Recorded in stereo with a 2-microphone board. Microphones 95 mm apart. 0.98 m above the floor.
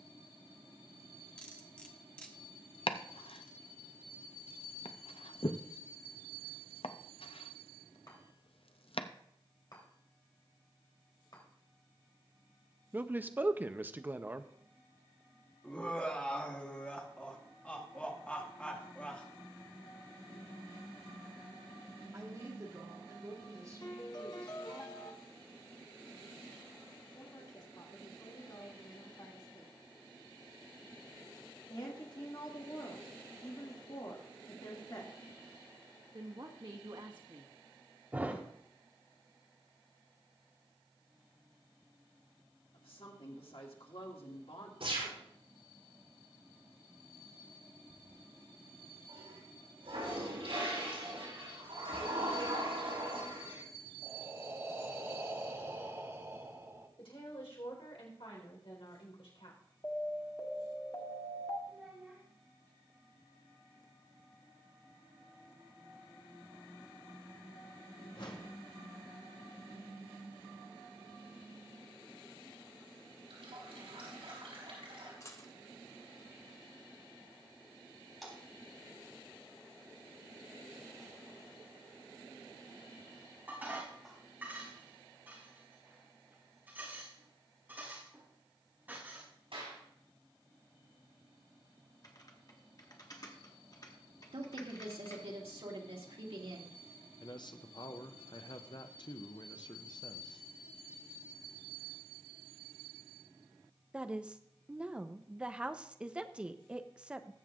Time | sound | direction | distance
1.4 | cutlery clinking | 10° left (ahead or behind) | 1.2 m
2.9 | chopping | 75° left (ahead or behind) | 0.5 m
8.1 | a chime | 50° left (ahead or behind) | 3.5 m
12.9 | a man speaking | 20° right (ahead or behind) | 0.6 m
15.6 | laughter | 15° left (ahead or behind) | 1.8 m
22.1 | a woman speaking | 35° right (ahead or behind) | 3 m
23.8 | a piano | 50° left (ahead or behind) | 1.1 m
27.1 | a woman speaking | 45° left (ahead or behind) | 2.5 m
31.7 | a woman speaking | 50° left (ahead or behind) | 2 m
36.1 | a woman speaking | 50° right (ahead or behind) | 1.4 m
38.1 | a thud | 20° right (ahead or behind) | 1.3 m
42.7 | a woman speaking | 80° left | 2 m
44.8 | a gunshot | 85° right | 5.5 m
47.9 | a toilet flushing | 85° right | 7.5 m
54.0 | breathing | 30° right (ahead or behind) | 1.5 m
57.0 | a woman speaking | 75° left (ahead or behind) | 4 m
59.8 | an alarm | 35° left (ahead or behind) | 1.7 m
61.7 | a child speaking | 15° right (ahead or behind) | 2.5 m
68.2 | a whoosh | 55° left (ahead or behind) | 1.9 m
73.3 | a running tap | 90° right | 6 m
75.2 | a dropped coin | 35° left (ahead or behind) | 1.2 m
78.2 | a splash | centre (ahead or behind) | 4 m
83.5 | dishes clattering | 20° right (ahead or behind) | 5.5 m
89.5 | a clap | 75° right (ahead or behind) | 7 m
92.0 | typing on a keyboard | 40° left (ahead or behind) | 1.3 m
94.3 | a woman speaking | 75° right (ahead or behind) | 2 m
97.2 | a man speaking | 55° left (ahead or behind) | 0.5 m
103.9 | a woman speaking | 10° right (ahead or behind) | 0.7 m